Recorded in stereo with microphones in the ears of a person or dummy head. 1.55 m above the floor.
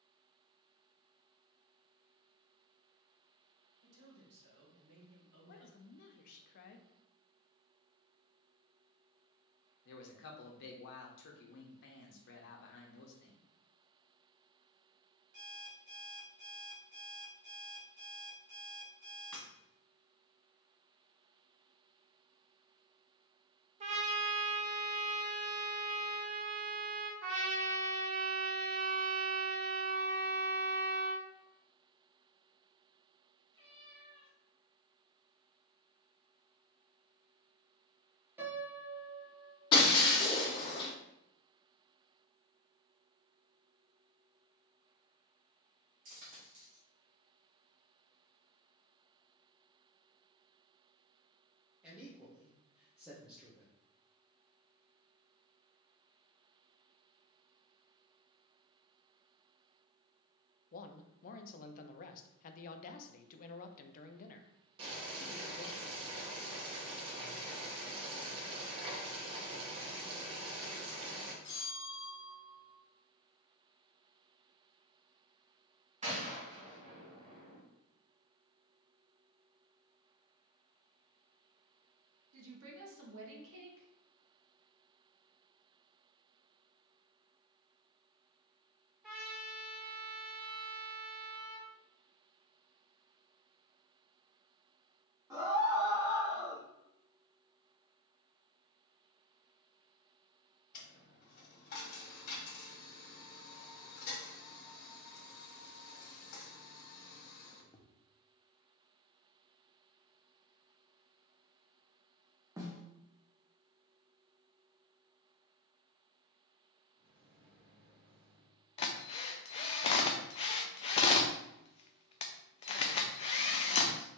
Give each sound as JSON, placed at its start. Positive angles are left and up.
{"t": 3.8, "sound": "a man speaking", "side_deg": -85, "distance_m": 1.9}
{"t": 5.5, "sound": "a woman speaking", "side_deg": 60, "distance_m": 0.6}
{"t": 9.8, "sound": "a man speaking", "side_deg": 70, "distance_m": 1.0}
{"t": 15.3, "sound": "an alarm clock", "side_deg": -50, "distance_m": 1.9}
{"t": 19.3, "sound": "breaking glass", "side_deg": 10, "distance_m": 1.7}
{"t": 23.8, "sound": "a trumpet", "side_deg": -30, "distance_m": 0.5}
{"t": 27.2, "sound": "a trumpet", "side_deg": -75, "distance_m": 1.2}
{"t": 33.5, "sound": "a cat meowing", "side_deg": -25, "distance_m": 1.7}
{"t": 38.4, "sound": "a piano", "side_deg": -10, "distance_m": 1.2}
{"t": 39.7, "sound": "breaking glass", "side_deg": 30, "distance_m": 1.6}
{"t": 46.0, "sound": "a dropped coin", "side_deg": -40, "distance_m": 1.8}
{"t": 51.8, "sound": "a man speaking", "side_deg": -5, "distance_m": 0.9}
{"t": 60.7, "sound": "a man speaking", "side_deg": 50, "distance_m": 0.6}
{"t": 64.8, "sound": "boiling", "side_deg": -30, "distance_m": 1.4}
{"t": 71.4, "sound": "a bell", "side_deg": 30, "distance_m": 1.2}
{"t": 76.0, "sound": "a gunshot", "side_deg": -35, "distance_m": 1.5}
{"t": 82.3, "sound": "a woman speaking", "side_deg": -80, "distance_m": 1.2}
{"t": 89.0, "sound": "a trumpet", "side_deg": 0, "distance_m": 2.0}
{"t": 95.3, "sound": "a scream", "side_deg": -15, "distance_m": 1.9}
{"t": 100.7, "sound": "a dropped coin", "side_deg": 55, "distance_m": 1.8}
{"t": 107.7, "sound": "tapping", "side_deg": 20, "distance_m": 0.7}
{"t": 112.6, "sound": "a snare drum", "side_deg": -15, "distance_m": 0.8}
{"t": 117.0, "sound": "a microwave", "side_deg": -35, "distance_m": 1.3}
{"t": 118.8, "sound": "a drill", "side_deg": 40, "distance_m": 0.5}